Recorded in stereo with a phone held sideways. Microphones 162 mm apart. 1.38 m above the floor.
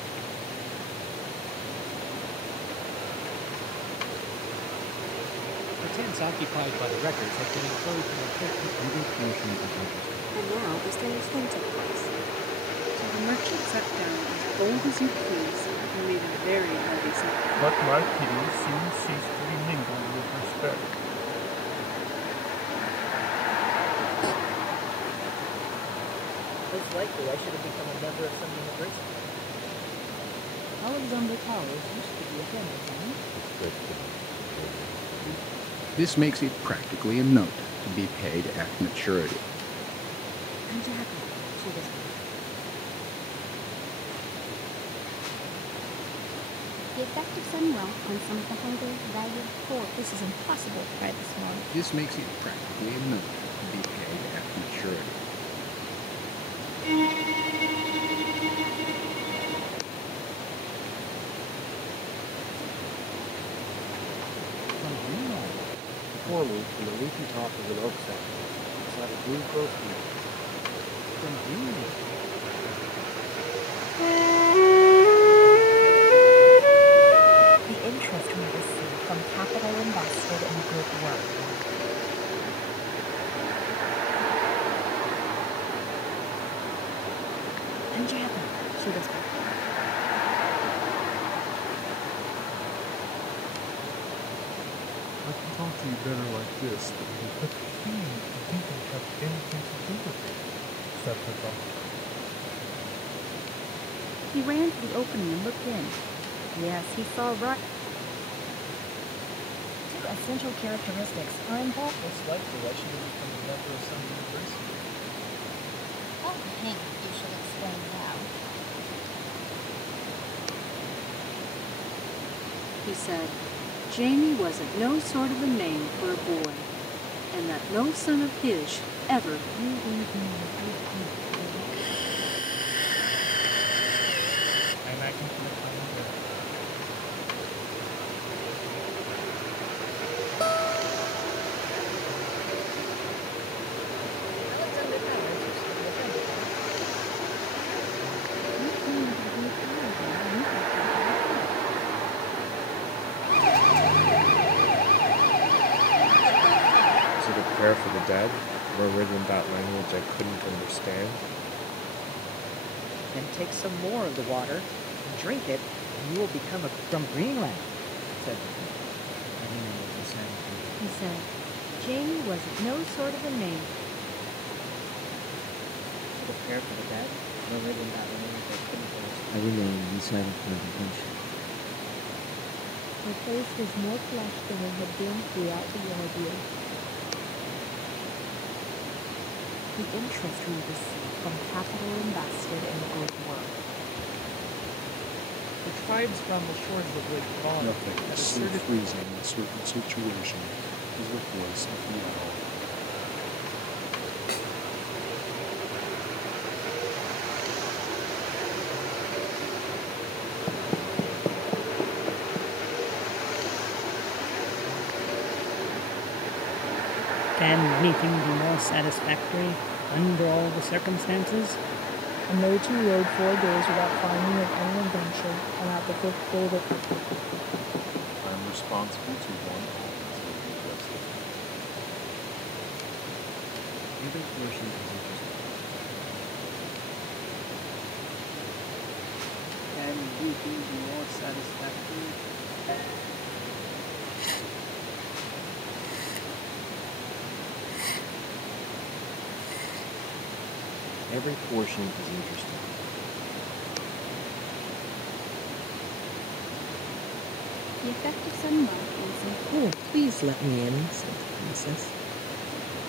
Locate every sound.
5.8 s a man speaking: 60° right (ahead or behind); by 8.7 s 25° left (ahead or behind)
8.8 s a man speaking: 80° left
10.3 s a woman speaking: 15° right (ahead or behind)
13.0 s a woman speaking: 65° right (ahead or behind)
17.6 s a man speaking: 10° right (ahead or behind)
24.2 s a door slam: 30° left (ahead or behind)
26.7 s a man speaking: 10° left (ahead or behind)
30.8 s a woman speaking: 40° right (ahead or behind)
33.4 s a man speaking: 85° left
36.0 s a man speaking: centre (ahead or behind)
40.7 s a woman speaking: 20° left (ahead or behind)
47.0 s a woman speaking: 25° right (ahead or behind)
50.0 s a woman speaking: 60° right (ahead or behind)
51.7 s a man speaking: 75° left (ahead or behind)
56.8 s a violin: 50° right (ahead or behind)
64.8 s a man speaking: 10° right (ahead or behind)
66.1 s a man speaking: 25° right (ahead or behind)
71.2 s a man speaking: 10° left (ahead or behind)
74.0 s a flute: 50° left (ahead or behind)
77.7 s a woman speaking: 10° left (ahead or behind)
87.9 s a woman speaking: 45° left (ahead or behind)
95.2 s a man speaking: 15° right (ahead or behind)
97.4 s a man speaking: 15° left (ahead or behind)
104.3 s a woman speaking: 10° right (ahead or behind)
109.9 s a woman speaking: 5° left (ahead or behind)
112.0 s a man speaking: 35° left (ahead or behind)
116.2 s a woman speaking: 30° left (ahead or behind)
122.9 s a woman speaking: centre (ahead or behind)
129.5 s a woman speaking: 50° right (ahead or behind)
131.7 s a drill: 55° left (ahead or behind)
134.8 s a man speaking: 85° left
140.4 s a guitar: 25° left (ahead or behind)
144.5 s a woman speaking: 75° left (ahead or behind)
148.6 s a woman speaking: 90° left
153.2 s a siren: 80° left; by 157.1 s 65° left (ahead or behind)
157.2 s a man speaking: 80° left
163.1 s a man speaking: 10° right (ahead or behind)
166.9 s a man speaking: 10° left (ahead or behind)
169.4 s a man speaking: 90° left
170.8 s a woman speaking: 5° right (ahead or behind)
176.1 s a man speaking: 80° right
179.3 s a man speaking: 65° left (ahead or behind)
183.0 s a woman speaking: 40° left (ahead or behind)
189.8 s a woman speaking: 20° left (ahead or behind)
194.0 s tapping: 75° left (ahead or behind)
195.7 s a woman speaking: 70° left (ahead or behind)
197.6 s a man speaking: 60° right (ahead or behind)
204.3 s a snare drum: 85° left
210.5 s footsteps: 20° left (ahead or behind); by 212.5 s 30° left (ahead or behind)
217.4 s a woman speaking: 60° left (ahead or behind)
222.3 s a woman speaking: 25° left (ahead or behind)
226.7 s knocking: 75° left (ahead or behind)
228.2 s a man speaking: 35° left (ahead or behind)
234.0 s a man speaking: 80° left
239.7 s a woman speaking: 25° left (ahead or behind)
242.7 s a bell: 65° left (ahead or behind)
244.2 s keys jangling: 65° left (ahead or behind)
251.1 s a man speaking: 45° left (ahead or behind)
257.8 s a woman speaking: 70° left (ahead or behind)
259.5 s a woman speaking: 65° right (ahead or behind)